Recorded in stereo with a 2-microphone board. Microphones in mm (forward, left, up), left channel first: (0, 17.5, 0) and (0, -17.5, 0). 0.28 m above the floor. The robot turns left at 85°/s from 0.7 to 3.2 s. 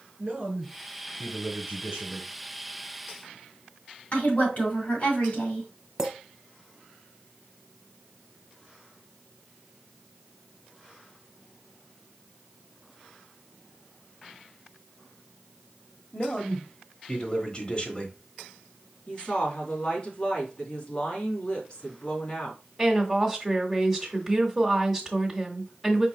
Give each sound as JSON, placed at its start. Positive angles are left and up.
{"t": 0.2, "sound": "a man speaking", "azimuth_deg": -45, "distance_m": 3.5}
{"t": 4.1, "sound": "a woman speaking", "side_deg": 50, "distance_m": 2.5}
{"t": 6.0, "sound": "a clink", "side_deg": -15, "distance_m": 0.9}
{"t": 16.1, "sound": "a man speaking", "side_deg": 30, "distance_m": 1.0}
{"t": 19.1, "sound": "a woman speaking", "side_deg": 40, "distance_m": 2.5}
{"t": 22.8, "sound": "a woman speaking", "side_deg": -10, "distance_m": 1.2}